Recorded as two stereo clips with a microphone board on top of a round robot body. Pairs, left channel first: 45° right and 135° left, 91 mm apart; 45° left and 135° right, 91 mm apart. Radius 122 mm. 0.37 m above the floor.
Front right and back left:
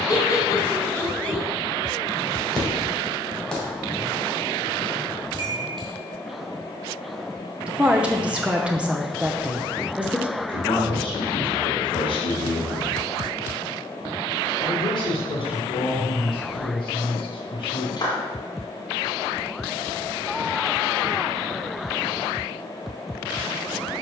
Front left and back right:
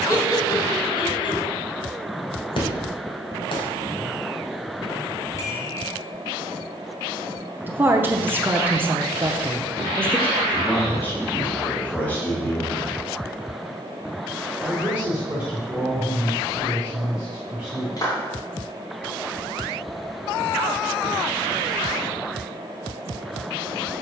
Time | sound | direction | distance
0.1 | laughter | 5° right | 2 m
2.6 | an explosion | 35° left | 1.8 m
5.4 | a chime | 95° left | 2.5 m
7.7 | a woman speaking | 165° right | 0.9 m
10.4 | a man speaking | 30° right | 2.5 m
14.6 | a man speaking | 65° right | 1.7 m
18.0 | a clap | straight ahead | 2.5 m